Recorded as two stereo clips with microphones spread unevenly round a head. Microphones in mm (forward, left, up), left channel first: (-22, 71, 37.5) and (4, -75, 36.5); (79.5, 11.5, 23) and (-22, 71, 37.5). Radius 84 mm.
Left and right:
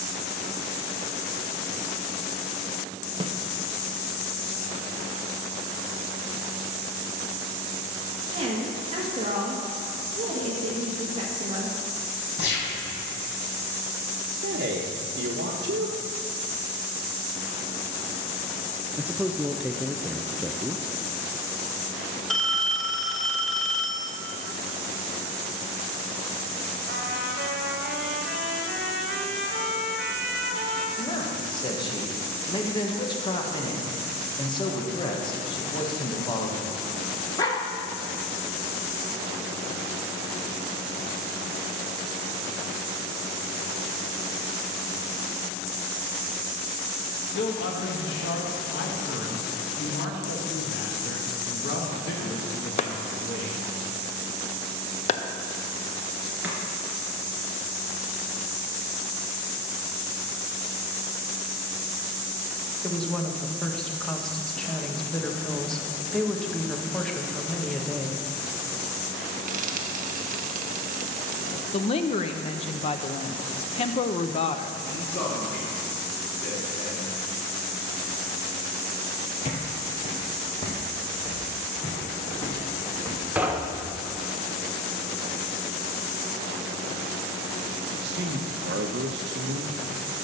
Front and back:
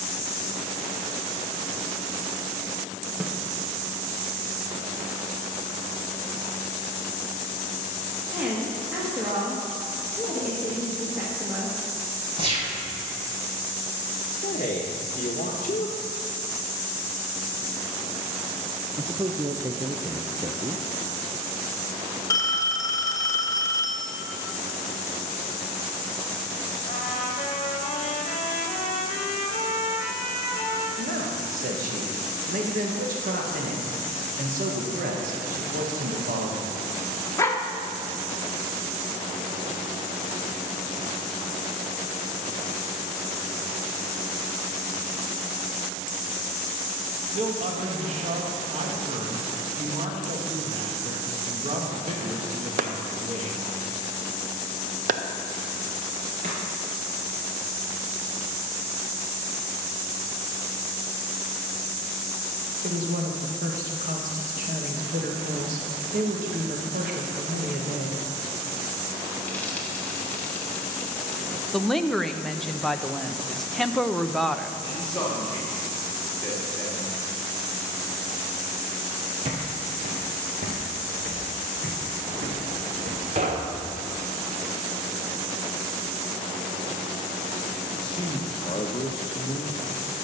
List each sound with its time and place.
3.2 s a snare drum: 130° right, 0.7 m
8.3 s a woman speaking: 130° right, 1.7 m
12.4 s a gunshot: 105° left, 4.5 m
14.3 s a man speaking: 80° right, 1.0 m
19.0 s a man speaking: 155° right, 0.5 m
22.3 s a phone ringing: 15° left, 0.6 m
26.9 s a trumpet: 85° right, 1.5 m
31.0 s a man speaking: 160° left, 1.7 m
37.4 s a dog barking: 35° left, 1.1 m
47.3 s a man speaking: 110° left, 1.4 m
52.8 s chopping: 145° left, 0.6 m
56.4 s chopping: 160° right, 3 m
62.8 s a woman speaking: 175° right, 1.3 m
69.5 s frying: 110° right, 1.0 m
71.7 s a woman speaking: 55° left, 0.5 m
74.8 s a man speaking: 55° left, 2.5 m
79.5 s footsteps: 140° left, 1.8 m; by 83.2 s 175° left, 4.5 m
83.3 s knocking: 160° right, 1.0 m
87.9 s a man speaking: 95° right, 0.9 m